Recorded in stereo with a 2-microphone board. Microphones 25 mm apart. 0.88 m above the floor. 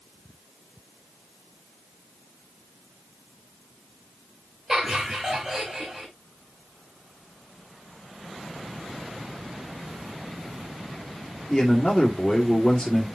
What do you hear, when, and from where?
4.7 s laughter: 15° right (ahead or behind), 5.5 m; by 6.1 s 20° right (ahead or behind), 6 m
11.5 s a man speaking: 5° left (ahead or behind), 2.5 m